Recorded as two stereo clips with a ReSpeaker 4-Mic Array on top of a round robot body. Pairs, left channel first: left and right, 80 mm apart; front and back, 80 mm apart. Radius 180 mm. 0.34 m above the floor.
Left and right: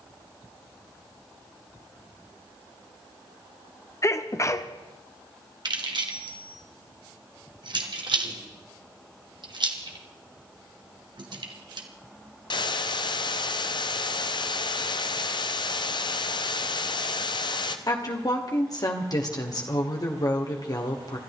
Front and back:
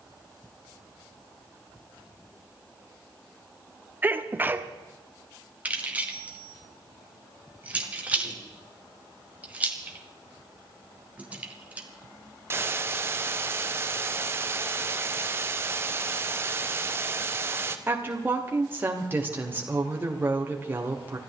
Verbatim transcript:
After walking some distance over the road of yellow brick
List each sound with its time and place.
4.0 s a sneeze: 125° left, 1.2 m
5.7 s keys jangling: 110° right, 2 m
12.5 s a hiss: 120° left, 0.8 m
17.9 s a woman speaking: 120° left, 1.9 m